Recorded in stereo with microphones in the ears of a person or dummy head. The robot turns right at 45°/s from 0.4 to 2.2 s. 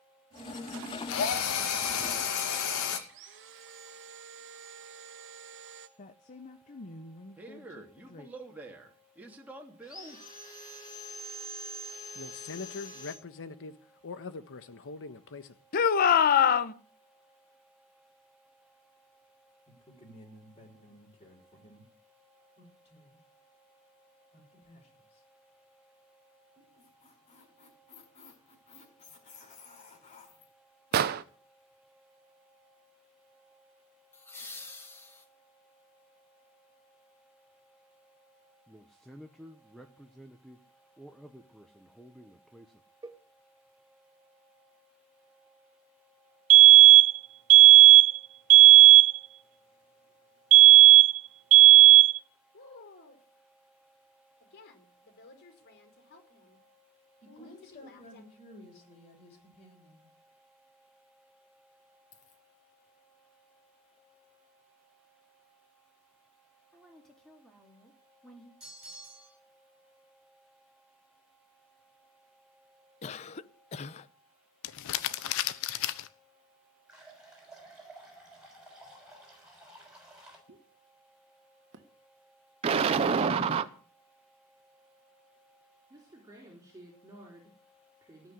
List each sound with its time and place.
1.1 s a drill: 65° left, 2.5 m; by 3.0 s 115° left, 2.5 m
3.1 s sawing: 60° right (ahead or behind), 1.2 m
6.0 s a woman speaking: 40° left (ahead or behind), 1.0 m
7.4 s a man speaking: 10° right (ahead or behind), 2.5 m
9.8 s sawing: 20° left (ahead or behind), 8.5 m
12.2 s a man speaking: 65° left (ahead or behind), 1.3 m
15.7 s a shout: 45° left (ahead or behind), 1.2 m
19.7 s a man speaking: 20° left (ahead or behind), 5 m
22.6 s a man speaking: 30° left (ahead or behind), 8.5 m
26.6 s a squeak: 35° left (ahead or behind), 5 m
30.9 s an explosion: 50° right (ahead or behind), 1.0 m
34.1 s laughter: 10° left (ahead or behind), 3 m
38.7 s a man speaking: centre (ahead or behind), 1.0 m
43.0 s a cowbell: 15° right (ahead or behind), 1.0 m
46.5 s a fire alarm: 35° right (ahead or behind), 0.6 m
52.5 s a woman speaking: 50° left (ahead or behind), 5 m
57.2 s a woman speaking: 30° left (ahead or behind), 7.5 m
62.1 s a dropped coin: 40° left (ahead or behind), 4 m
66.7 s a woman speaking: centre (ahead or behind), 3.5 m
68.6 s a bell: 5° right (ahead or behind), 7.5 m
73.0 s a cough: 35° left (ahead or behind), 0.9 m
74.6 s crumpling: 65° left (ahead or behind), 1.0 m
76.9 s a running tap: 5° right (ahead or behind), 6.5 m
80.5 s a pop: 60° right (ahead or behind), 1.9 m
82.6 s an explosion: 30° right (ahead or behind), 1.0 m
85.9 s a woman speaking: 20° right (ahead or behind), 5 m